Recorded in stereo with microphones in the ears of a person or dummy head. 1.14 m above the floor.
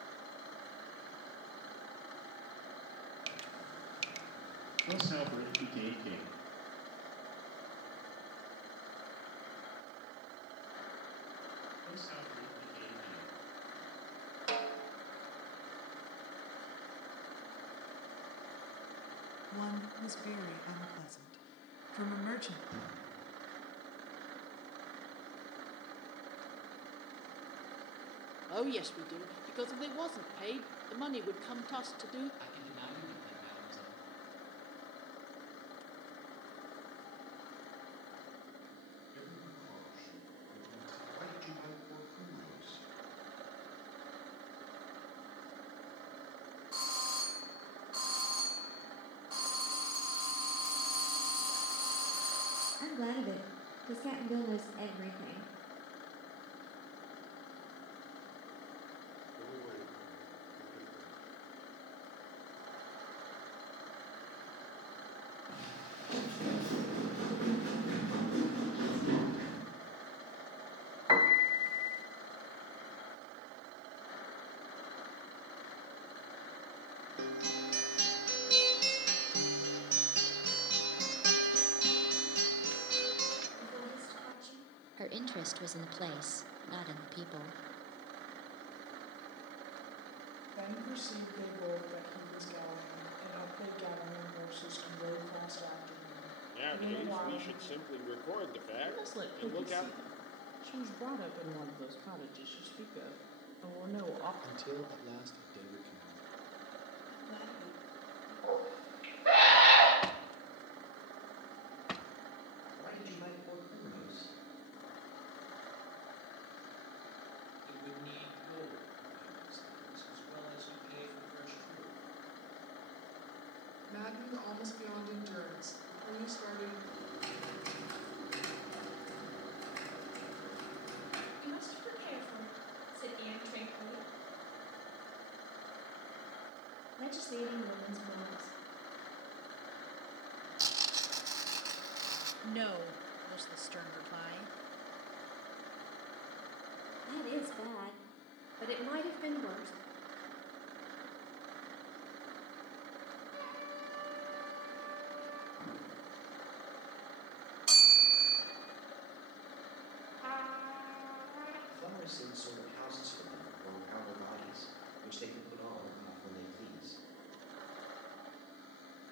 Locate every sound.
3.3 s dripping: 35° right (ahead or behind), 0.6 m
4.9 s a man speaking: 65° right (ahead or behind), 1.4 m
11.8 s a man speaking: 10° left (ahead or behind), 4.5 m
14.5 s a snare drum: 65° right (ahead or behind), 1.3 m
19.5 s a woman speaking: 60° left (ahead or behind), 0.8 m
22.7 s an explosion: 45° right (ahead or behind), 3.5 m
28.5 s a woman speaking: centre (ahead or behind), 0.5 m
32.4 s a man speaking: 50° right (ahead or behind), 4 m
39.1 s a man speaking: 10° left (ahead or behind), 8 m
41.1 s a man speaking: 60° right (ahead or behind), 5 m
46.7 s a doorbell: 25° right (ahead or behind), 4 m
52.8 s a woman speaking: 15° right (ahead or behind), 1.2 m
59.4 s a man speaking: 15° left (ahead or behind), 4.5 m
65.5 s footsteps: 35° right (ahead or behind), 3 m; by 69.6 s 65° right (ahead or behind), 5 m
71.1 s a piano: 30° right (ahead or behind), 1.5 m
77.2 s a guitar: 65° right (ahead or behind), 0.7 m
83.6 s a woman speaking: 70° right (ahead or behind), 5 m
85.0 s a woman speaking: 25° right (ahead or behind), 0.6 m
90.6 s a woman speaking: 35° right (ahead or behind), 2.5 m
96.5 s a man speaking: 35° left (ahead or behind), 0.7 m
98.8 s a woman speaking: 20° right (ahead or behind), 0.9 m
104.4 s a man speaking: 30° right (ahead or behind), 0.8 m
107.1 s a woman speaking: 35° left (ahead or behind), 2.5 m
108.4 s a scream: 60° right (ahead or behind), 7 m
110.0 s a drawer: centre (ahead or behind), 0.6 m
112.8 s a man speaking: 15° left (ahead or behind), 7.5 m
117.7 s a man speaking: 80° right, 3.5 m
123.9 s a woman speaking: 70° right (ahead or behind), 4 m
126.8 s typing on a keyboard: 80° right, 3.5 m
131.4 s a woman speaking: 20° right (ahead or behind), 4 m
137.0 s a woman speaking: 40° right (ahead or behind), 1.6 m
140.6 s tearing paper: 20° right (ahead or behind), 0.6 m
142.4 s a woman speaking: 60° right (ahead or behind), 0.7 m
147.1 s a woman speaking: 10° left (ahead or behind), 1.3 m
153.3 s a trumpet: 75° right (ahead or behind), 3 m
155.6 s an explosion: 30° left (ahead or behind), 4 m
157.7 s a bell: 75° right (ahead or behind), 5.5 m
160.2 s a trumpet: 15° right (ahead or behind), 2 m
161.7 s a man speaking: 55° right (ahead or behind), 5 m